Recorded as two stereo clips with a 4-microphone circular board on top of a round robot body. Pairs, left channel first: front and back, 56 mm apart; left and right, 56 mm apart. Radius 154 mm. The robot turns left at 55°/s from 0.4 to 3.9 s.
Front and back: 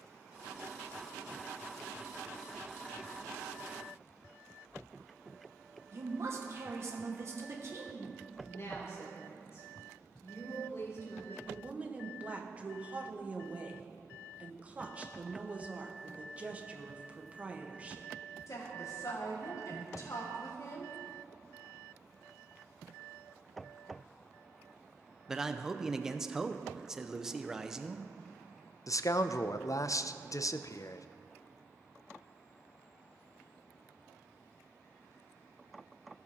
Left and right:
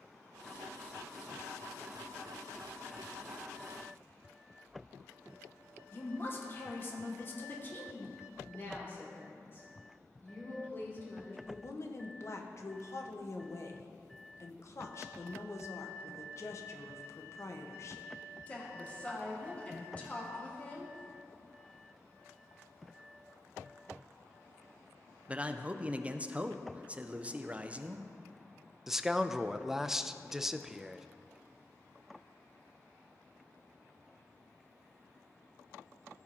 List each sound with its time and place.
5.9 s a man speaking: 140° left, 1.6 m
8.4 s a woman speaking: 40° left, 3 m
11.5 s a woman speaking: 115° left, 1.2 m
18.5 s a woman speaking: 25° left, 2 m
25.3 s a man speaking: 110° right, 0.8 m
28.9 s a man speaking: 10° right, 0.5 m